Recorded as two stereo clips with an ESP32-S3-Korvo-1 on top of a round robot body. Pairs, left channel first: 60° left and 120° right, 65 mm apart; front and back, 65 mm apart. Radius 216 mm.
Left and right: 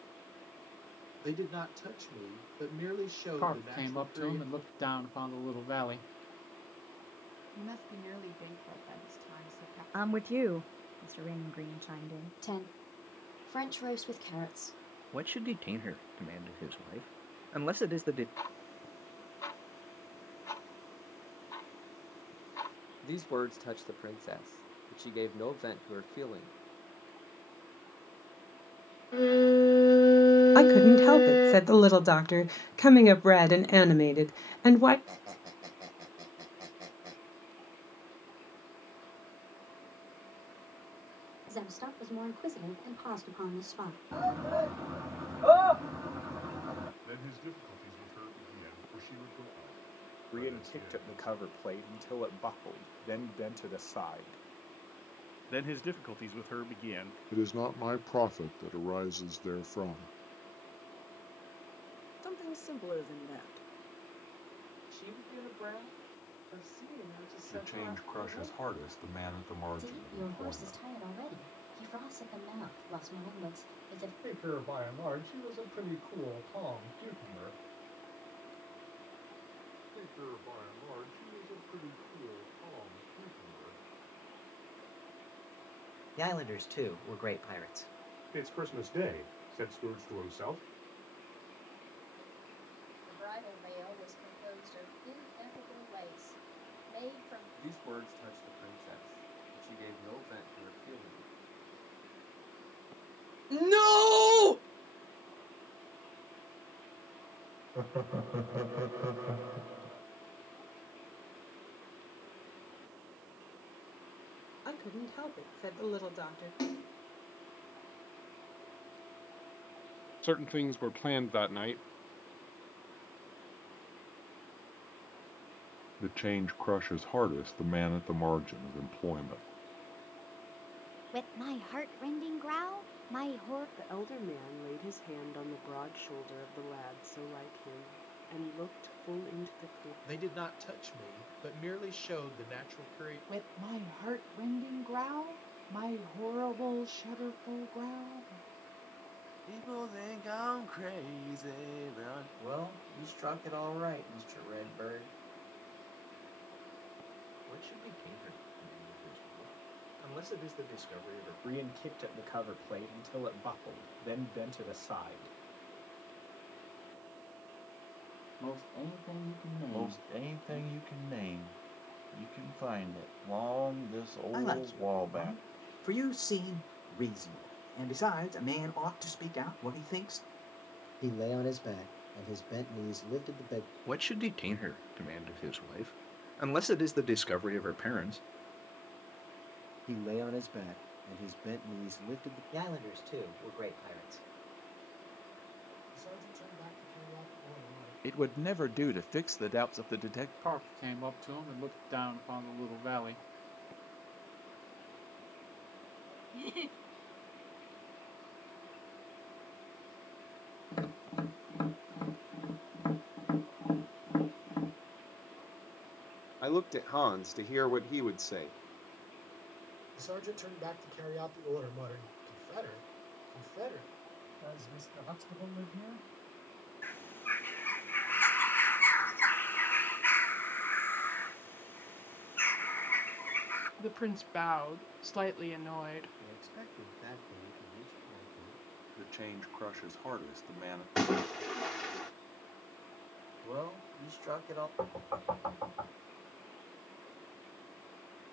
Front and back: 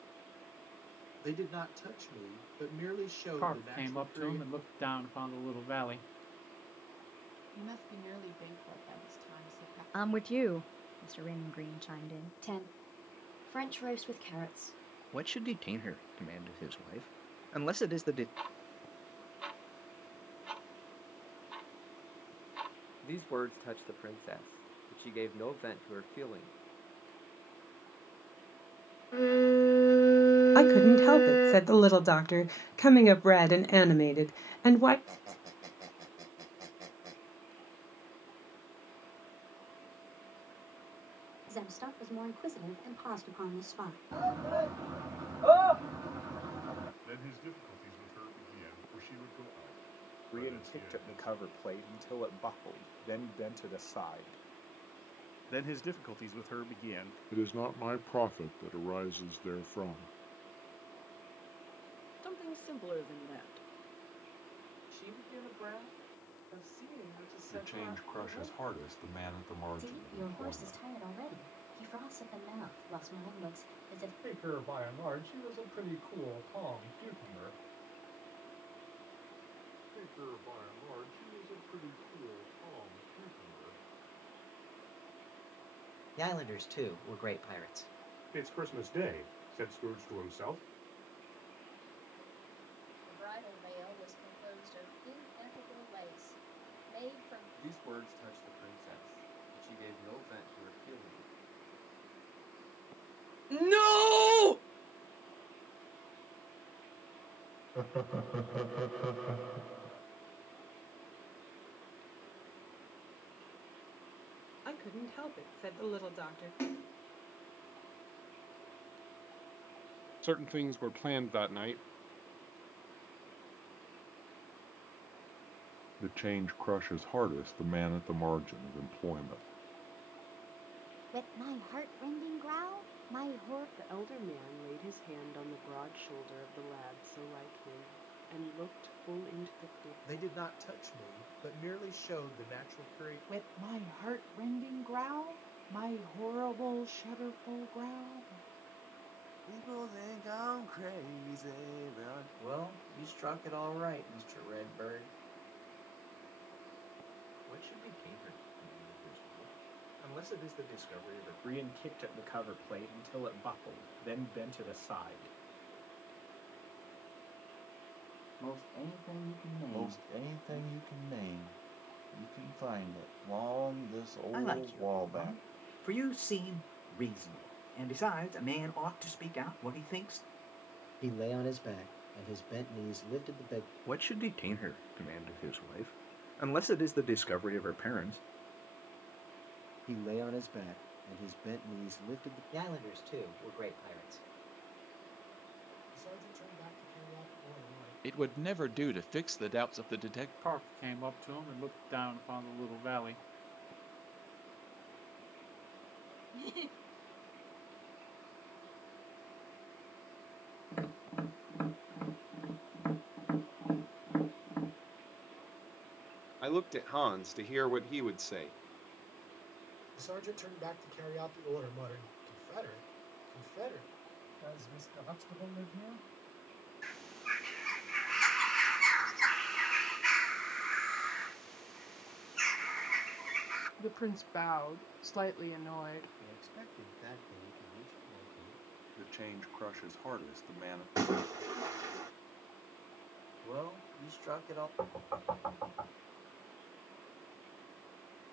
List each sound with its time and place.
1.2 s a man speaking: 135° right, 2.5 m
3.4 s a man speaking: 60° left, 1.0 m
7.5 s a woman speaking: 160° right, 2 m
9.9 s a woman speaking: 75° right, 0.5 m
12.4 s a woman speaking: 70° left, 1.1 m
15.1 s a man speaking: 75° right, 0.6 m
18.4 s ticking: 100° left, 0.7 m
23.0 s a man speaking: 60° left, 0.5 m
29.1 s a violin: 35° left, 0.9 m
30.6 s a woman speaking: 30° left, 1.0 m
35.1 s a squeak: 145° right, 3 m
41.5 s a woman speaking: 135° right, 3 m
44.1 s a shout: 160° right, 2 m
47.0 s a man speaking: 130° right, 2.5 m
50.3 s a man speaking: 25° left, 0.7 m
55.5 s a man speaking: 15° left, 0.6 m
57.3 s a man speaking: 55° left, 0.5 m
62.2 s a woman speaking: 60° left, 1.0 m
64.9 s a woman speaking: 130° right, 3 m
67.5 s a man speaking: 25° left, 1.9 m
69.8 s a woman speaking: 130° right, 2.5 m
74.2 s a man speaking: 135° right, 3.5 m
79.9 s a man speaking: 140° right, 2.5 m
86.2 s a man speaking: 20° left, 1.6 m
88.3 s a man speaking: 140° right, 2.5 m
93.1 s a woman speaking: 155° right, 2 m
97.6 s a man speaking: 145° right, 2.5 m
103.5 s a shout: 115° right, 1.4 m
107.8 s laughter: 85° right, 1.3 m
114.7 s a woman speaking: 60° left, 1.6 m
116.6 s a splash: 55° left, 1.1 m
120.2 s a man speaking: 125° left, 0.6 m
126.0 s a man speaking: 125° left, 0.6 m
131.1 s a woman speaking: 150° left, 0.5 m
133.8 s a woman speaking: 115° left, 0.7 m
140.1 s a man speaking: 15° right, 1.1 m
143.3 s a woman speaking: 135° right, 1.2 m
149.5 s singing: 165° left, 0.8 m
152.4 s a man speaking: 140° right, 3 m
157.5 s a man speaking: 130° right, 3 m
161.4 s a man speaking: 115° right, 2.5 m
168.4 s a man speaking: 35° left, 0.9 m
169.7 s a man speaking: 175° left, 1.1 m
174.3 s a man speaking: 65° left, 1.4 m
181.0 s a man speaking: 70° left, 1.6 m
183.9 s a man speaking: 25° right, 1.0 m
189.9 s a man speaking: 150° right, 1.0 m
192.5 s a man speaking: 140° right, 3 m
195.9 s a man speaking: 140° right, 3.5 m
198.0 s a man speaking: 85° left, 0.6 m
200.4 s a man speaking: 130° right, 1.3 m
206.3 s a giggle: 175° left, 1.3 m
210.7 s tapping: 60° left, 0.8 m
216.4 s a man speaking: 90° left, 0.9 m
220.0 s a man speaking: 145° right, 4 m
224.4 s a woman speaking: 140° right, 4 m
226.8 s a bird: 80° left, 0.9 m
233.8 s a woman speaking: 25° right, 1.0 m
236.2 s a man speaking: 155° right, 2.5 m
239.0 s a man speaking: 150° right, 1.3 m
240.9 s a splash: 150° left, 0.7 m
243.4 s a man speaking: 145° right, 2.5 m
244.8 s knocking: 140° right, 3.5 m